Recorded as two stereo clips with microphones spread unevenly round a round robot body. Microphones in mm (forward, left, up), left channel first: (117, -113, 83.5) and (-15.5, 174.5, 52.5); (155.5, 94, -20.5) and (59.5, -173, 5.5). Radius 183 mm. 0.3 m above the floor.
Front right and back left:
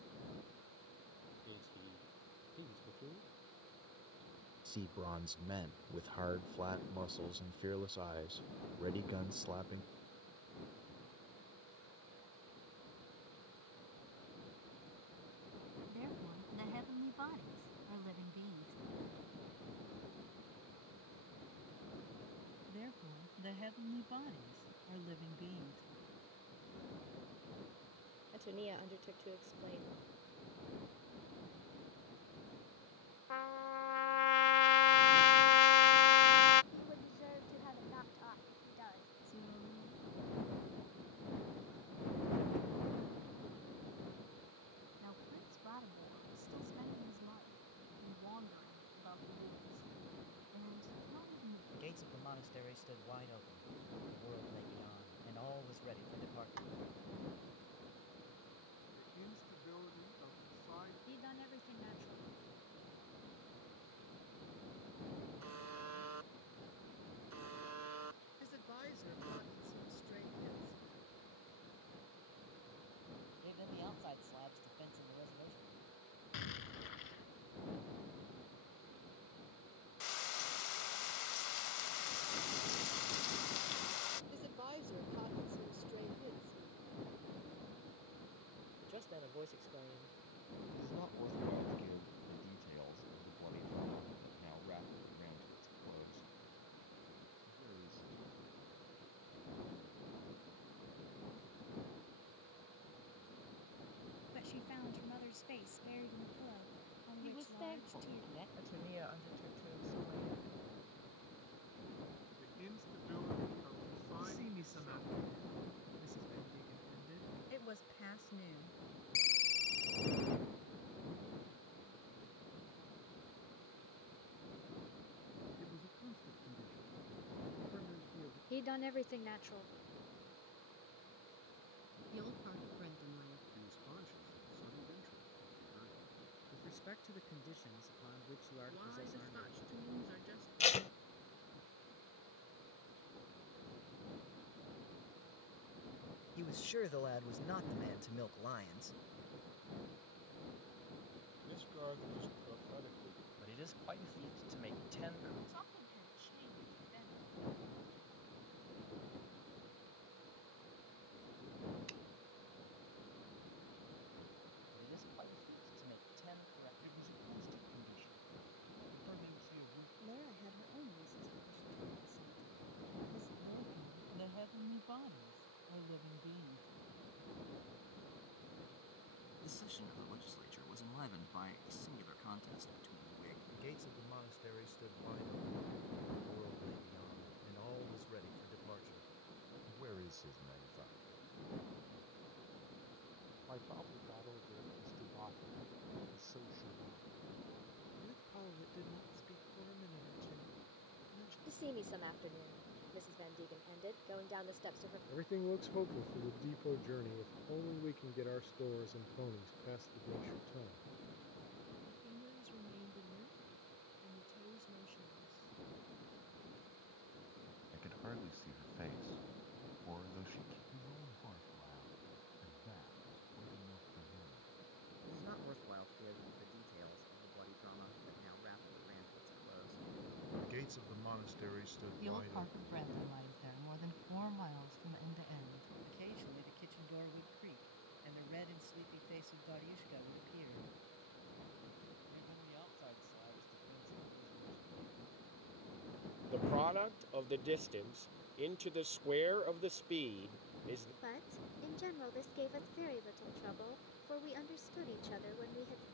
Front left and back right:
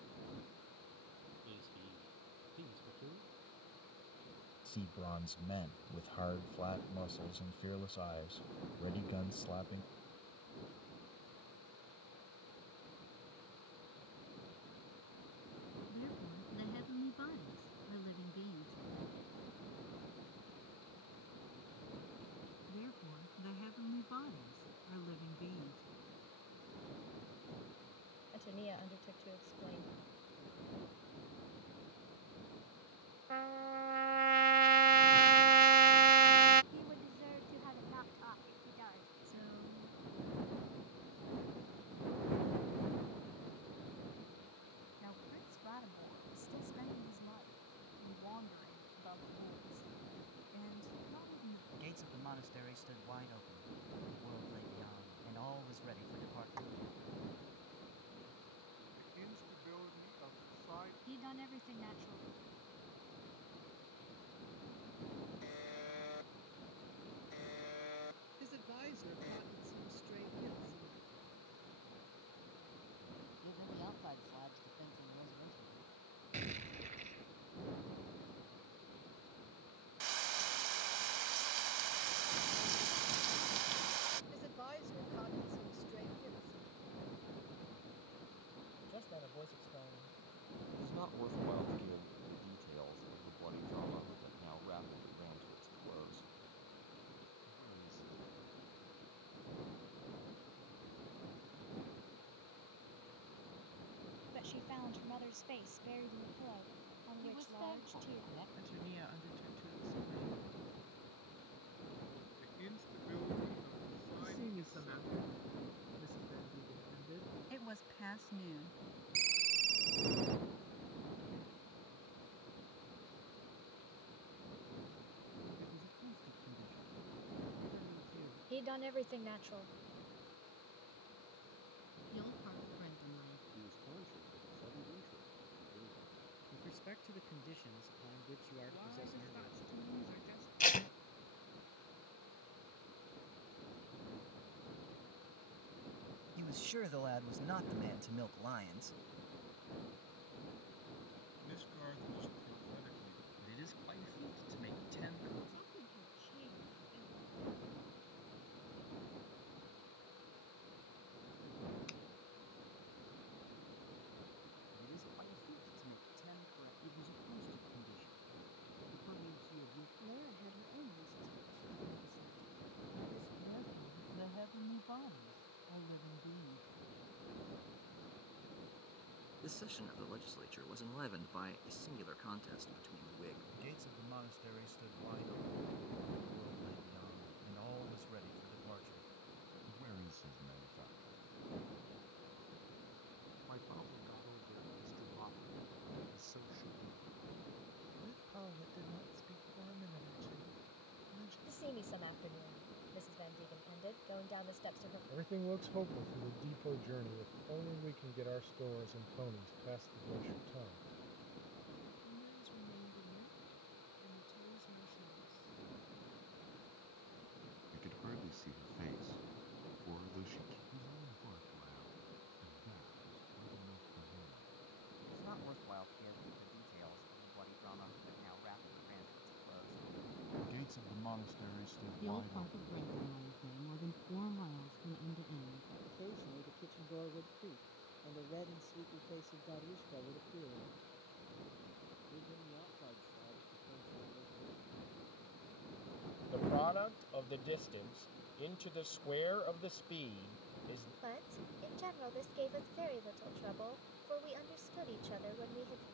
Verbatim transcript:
Is he? I think he's Cthulhu? Sea bronzed men with hard, flat muscles and fearless eyes, ready guns slapping. Therefore, the heavenly bodies are living beings. Therefore, the heavenly bodies are living beings. Antonia undertook to explain. He would deserve to have it knocked off if he does, so... Now Prince Radamor is still spending his life wandering about the woods, and not even... The gates of the monastery stood wide open. The world lay beyond, and all was ready for departure. Instability of sight. He done everything naturally. His advisor plotted some stray hits. Gave them the outside slabs to fence in the reservation. His advisor plotted some stray hits. Just then a voice exclaimed, "It is not worthwhile to give the details of the bloody drama that now rapidly ran to its close." Where is he? But she found her mother's face buried in the pillow, on which large tears. Antonia undertook to explain. The instability of society. See me, Samantha. Missus Van Degen ended. It was past noon. It was a constant condition. He done everything natural. Young Park Brenton lay. He was conscious of a sudden interest in the girl. With respect to the conditions upon which you are to possess knowledge. Why the Scotch tunes are just... He was sure the lad was not the man to milk lions. Miss Garth was prophetically... But it is quite a feat to make ten... Something had changed forever. But it is quite a feat to make ten correct... It was a constant condition. The financier of... Laura had her own reasons for wishing to make a scene. Therefore, the heavenly bodies are living beings. This session of the legislature was enlivened by a singular contest between the Whig. The gates of the monastery stood wide open. The world lay beyond, and all was ready for departure. Where is his manufacturer? My father got over Mister Moffat, and so should you. Great Poet did not speak for a minute or two. To see me some afternoon, Missus Van Degen ended, going down the steps to her... Everything looks hopeful for the depot journey if only we can get our stores and ponies past the glacier tunnel. The fingers remained inert, and the toes motionless. I could hardly see her face, for though she... His own heart laughed, and that was quite enough for him. It is not worthwhile to give the details of the bloody drama that now rapidly ran to its close. The gates of the monastery stood the wide open. The old park of Brenton lies there, more than four miles from end to end. Occasionally the kitchen door would creak, and the red and sleepy face of Dorishka would appear. Give him the outside slabs to fence in the reservation. The product of the distance into the square of the speed is... But, in general, this gave us very little trouble, for we understood each other when we had...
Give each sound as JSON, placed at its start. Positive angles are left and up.
{"t": 1.4, "sound": "a man speaking", "azimuth_deg": -165}
{"t": 4.7, "sound": "a man speaking", "azimuth_deg": 85}
{"t": 15.9, "sound": "a woman speaking", "azimuth_deg": 105}
{"t": 22.7, "sound": "a woman speaking", "azimuth_deg": 50}
{"t": 28.3, "sound": "a woman speaking", "azimuth_deg": 85}
{"t": 33.3, "sound": "a trumpet", "azimuth_deg": -50}
{"t": 36.7, "sound": "a woman speaking", "azimuth_deg": -90}
{"t": 39.2, "sound": "a woman speaking", "azimuth_deg": -135}
{"t": 45.0, "sound": "a woman speaking", "azimuth_deg": 90}
{"t": 51.7, "sound": "a man speaking", "azimuth_deg": -130}
{"t": 56.6, "sound": "tapping", "azimuth_deg": 170}
{"t": 59.0, "sound": "a man speaking", "azimuth_deg": -115}
{"t": 61.1, "sound": "a woman speaking", "azimuth_deg": -20}
{"t": 65.4, "sound": "a buzzer", "azimuth_deg": 80}
{"t": 68.4, "sound": "a woman speaking", "azimuth_deg": -80}
{"t": 73.4, "sound": "a man speaking", "azimuth_deg": 110}
{"t": 76.3, "sound": "an explosion", "azimuth_deg": -45}
{"t": 80.0, "sound": "frying", "azimuth_deg": -100}
{"t": 84.3, "sound": "a woman speaking", "azimuth_deg": 145}
{"t": 88.8, "sound": "a man speaking", "azimuth_deg": 100}
{"t": 90.7, "sound": "a man speaking", "azimuth_deg": -105}
{"t": 97.5, "sound": "a man speaking", "azimuth_deg": 65}
{"t": 104.3, "sound": "a woman speaking", "azimuth_deg": -110}
{"t": 107.2, "sound": "a woman speaking", "azimuth_deg": -150}
{"t": 108.6, "sound": "a woman speaking", "azimuth_deg": -170}
{"t": 112.4, "sound": "a man speaking", "azimuth_deg": 30}
{"t": 114.2, "sound": "a woman speaking", "azimuth_deg": 170}
{"t": 117.5, "sound": "a woman speaking", "azimuth_deg": -15}
{"t": 119.2, "sound": "a ringtone", "azimuth_deg": -115}
{"t": 125.6, "sound": "a man speaking", "azimuth_deg": -150}
{"t": 128.5, "sound": "a woman speaking", "azimuth_deg": -60}
{"t": 132.1, "sound": "a woman speaking", "azimuth_deg": 60}
{"t": 133.5, "sound": "a man speaking", "azimuth_deg": 170}
{"t": 136.5, "sound": "a man speaking", "azimuth_deg": 15}
{"t": 138.7, "sound": "a woman speaking", "azimuth_deg": 65}
{"t": 140.6, "sound": "tape being pulled", "azimuth_deg": 10}
{"t": 146.4, "sound": "a man speaking", "azimuth_deg": -115}
{"t": 151.5, "sound": "a man speaking", "azimuth_deg": 45}
{"t": 153.4, "sound": "a man speaking", "azimuth_deg": 30}
{"t": 155.5, "sound": "a woman speaking", "azimuth_deg": 140}
{"t": 161.9, "sound": "a finger snap", "azimuth_deg": 85}
{"t": 164.7, "sound": "a man speaking", "azimuth_deg": 120}
{"t": 166.8, "sound": "a man speaking", "azimuth_deg": 120}
{"t": 170.0, "sound": "a woman speaking", "azimuth_deg": -175}
{"t": 173.4, "sound": "a woman speaking", "azimuth_deg": 100}
{"t": 179.4, "sound": "a man speaking", "azimuth_deg": -15}
{"t": 183.5, "sound": "a man speaking", "azimuth_deg": -110}
{"t": 189.7, "sound": "a man speaking", "azimuth_deg": -175}
{"t": 193.5, "sound": "a man speaking", "azimuth_deg": -165}
{"t": 198.0, "sound": "a woman speaking", "azimuth_deg": -30}
{"t": 201.5, "sound": "a woman speaking", "azimuth_deg": 85}
{"t": 205.1, "sound": "a man speaking", "azimuth_deg": -65}
{"t": 211.9, "sound": "a woman speaking", "azimuth_deg": 50}
{"t": 217.7, "sound": "a man speaking", "azimuth_deg": -165}
{"t": 220.7, "sound": "a man speaking", "azimuth_deg": -150}
{"t": 225.1, "sound": "a man speaking", "azimuth_deg": 65}
{"t": 230.4, "sound": "a man speaking", "azimuth_deg": 140}
{"t": 232.0, "sound": "a woman speaking", "azimuth_deg": 145}
{"t": 235.8, "sound": "a man speaking", "azimuth_deg": 150}
{"t": 242.1, "sound": "a man speaking", "azimuth_deg": 145}
{"t": 246.3, "sound": "a man speaking", "azimuth_deg": 95}
{"t": 251.0, "sound": "a woman speaking", "azimuth_deg": -65}